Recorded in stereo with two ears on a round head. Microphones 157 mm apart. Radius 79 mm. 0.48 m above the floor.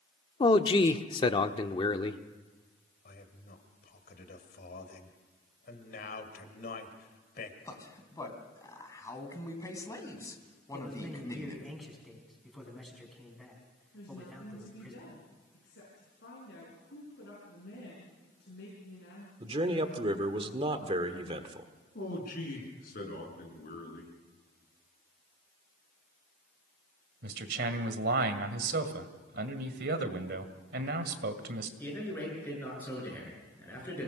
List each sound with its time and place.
0.4 s a man speaking: 30° left (ahead or behind), 0.8 m
3.0 s a man speaking: 55° left (ahead or behind), 2 m
7.7 s a man speaking: 20° left (ahead or behind), 3.5 m
10.7 s a man speaking: centre (ahead or behind), 5 m
13.9 s a woman speaking: 70° left (ahead or behind), 5.5 m
19.4 s a man speaking: 30° right (ahead or behind), 1.4 m
21.9 s a man speaking: 55° left (ahead or behind), 6 m
27.2 s a man speaking: 65° right (ahead or behind), 1.9 m
31.8 s a man speaking: 10° left (ahead or behind), 8 m